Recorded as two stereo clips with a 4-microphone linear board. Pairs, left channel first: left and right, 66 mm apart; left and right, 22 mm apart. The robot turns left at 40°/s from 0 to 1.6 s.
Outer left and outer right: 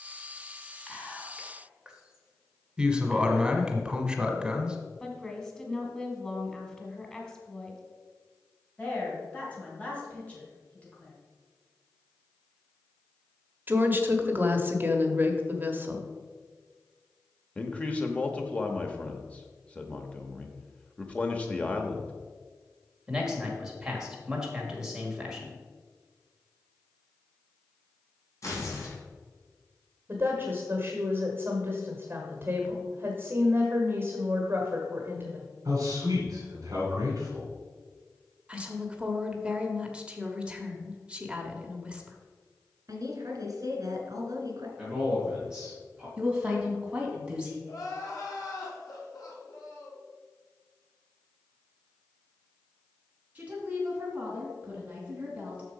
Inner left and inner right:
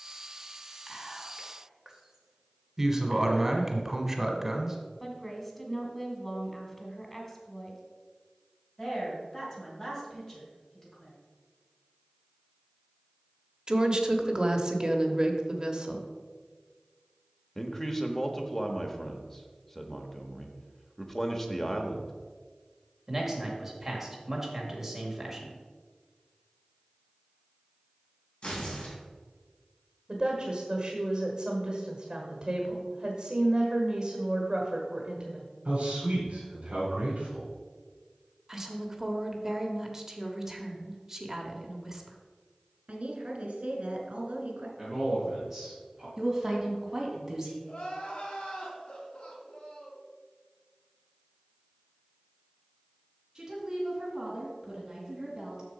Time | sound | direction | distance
0.9 | whispering | 5° left (ahead or behind) | 1.4 m
2.8 | a man speaking | 15° right (ahead or behind) | 1.1 m
5.0 | a woman speaking | 15° left (ahead or behind) | 1.4 m
8.8 | a woman speaking | 20° left (ahead or behind) | 3 m
13.7 | a woman speaking | 30° right (ahead or behind) | 1.0 m
17.6 | a man speaking | 20° left (ahead or behind) | 0.9 m
23.1 | a man speaking | 10° right (ahead or behind) | 1.8 m
28.4 | tearing paper | 45° left (ahead or behind) | 2.5 m
30.1 | a woman speaking | 35° right (ahead or behind) | 1.3 m
35.6 | a man speaking | 50° right (ahead or behind) | 3 m
38.5 | a woman speaking | 15° right (ahead or behind) | 1.0 m
42.9 | a woman speaking | 60° right (ahead or behind) | 1.9 m
44.8 | a man speaking | 10° right (ahead or behind) | 3.5 m
46.2 | a woman speaking | 15° right (ahead or behind) | 2.5 m
47.7 | crying | 60° left (ahead or behind) | 2.5 m
53.4 | a woman speaking | 20° right (ahead or behind) | 3 m